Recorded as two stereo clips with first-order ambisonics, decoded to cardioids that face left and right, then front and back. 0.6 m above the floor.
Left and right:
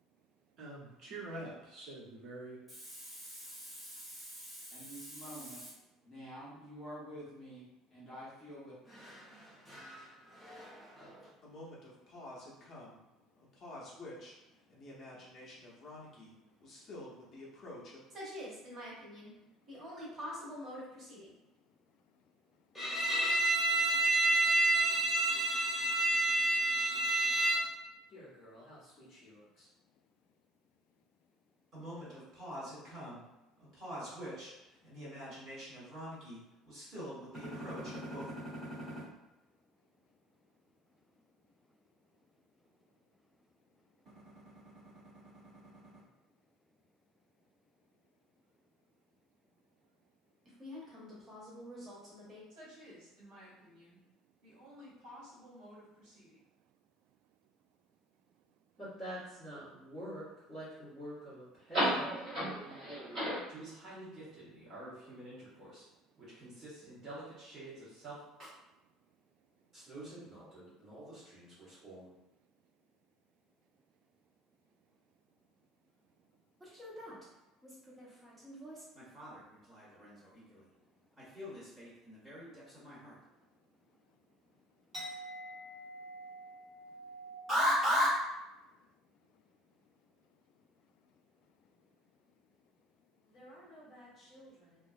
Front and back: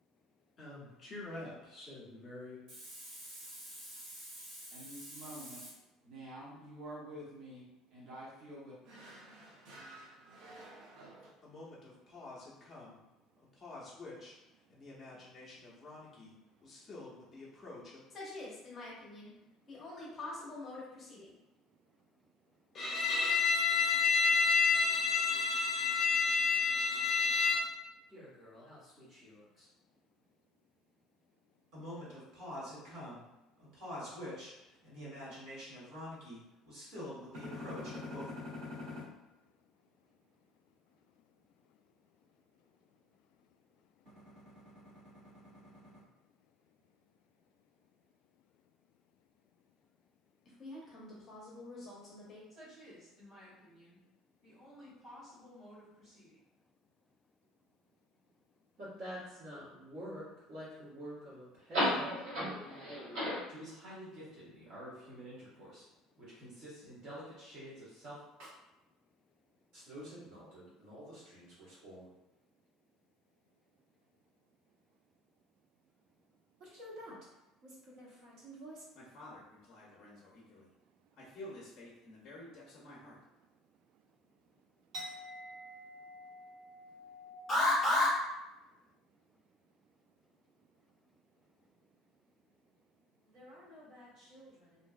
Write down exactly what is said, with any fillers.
Um, cheer up, said Mary. At this moment, now you are with me, and I feel the... A moment of pause had come, a pause which, in the imagination of Ronneke, was filled with the approach of... Such is, in my opinion, the only possible mode of proceeding. Dear girl, how sweet she looks. A moment of pause had come, a pause which, in the imagination of Ronneke, was filled with the approach of both. If we had come to plausible results in the bait... Such is, in my opinion, the only possible mode of proceeding. But that's not work like the work of a peasant. She was highly gifted in the art of human intercourse, which consists in delicate shades of self. Snows had melted, and all the streams were swollen. What are you about? Whispered their frightened voice. My father, replied Lorenzo eagerly. I feel this faith in the very depths of my heart. There are no bad children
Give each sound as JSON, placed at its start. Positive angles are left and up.
{"t": 0.6, "sound": "a man speaking", "azimuth_deg": -70, "distance_m": 1.3}
{"t": 2.7, "sound": "a hiss", "azimuth_deg": 180, "distance_m": 2.0}
{"t": 4.7, "sound": "a woman speaking", "azimuth_deg": 150, "distance_m": 1.0}
{"t": 8.8, "sound": "a drawer", "azimuth_deg": -175, "distance_m": 0.5}
{"t": 11.4, "sound": "a man speaking", "azimuth_deg": 75, "distance_m": 0.6}
{"t": 18.1, "sound": "a woman speaking", "azimuth_deg": -55, "distance_m": 0.8}
{"t": 22.8, "sound": "a violin", "azimuth_deg": 25, "distance_m": 0.8}
{"t": 28.1, "sound": "a man speaking", "azimuth_deg": 120, "distance_m": 0.9}
{"t": 31.7, "sound": "a man speaking", "azimuth_deg": -150, "distance_m": 1.9}
{"t": 37.3, "sound": "a gunshot", "azimuth_deg": 175, "distance_m": 1.0}
{"t": 44.0, "sound": "a gunshot", "azimuth_deg": -145, "distance_m": 1.6}
{"t": 50.5, "sound": "a woman speaking", "azimuth_deg": -30, "distance_m": 0.8}
{"t": 52.5, "sound": "a woman speaking", "azimuth_deg": -115, "distance_m": 1.3}
{"t": 58.8, "sound": "a woman speaking", "azimuth_deg": -170, "distance_m": 1.6}
{"t": 61.7, "sound": "a door slam", "azimuth_deg": -155, "distance_m": 1.9}
{"t": 63.5, "sound": "a man speaking", "azimuth_deg": -155, "distance_m": 0.8}
{"t": 68.4, "sound": "a snare drum", "azimuth_deg": -160, "distance_m": 1.9}
{"t": 69.7, "sound": "a man speaking", "azimuth_deg": -160, "distance_m": 1.6}
{"t": 76.6, "sound": "a woman speaking", "azimuth_deg": -175, "distance_m": 0.9}
{"t": 79.0, "sound": "a man speaking", "azimuth_deg": -10, "distance_m": 0.6}
{"t": 84.9, "sound": "a clink", "azimuth_deg": -155, "distance_m": 1.8}
{"t": 87.5, "sound": "an alarm", "azimuth_deg": -60, "distance_m": 1.9}
{"t": 93.2, "sound": "a woman speaking", "azimuth_deg": 150, "distance_m": 1.5}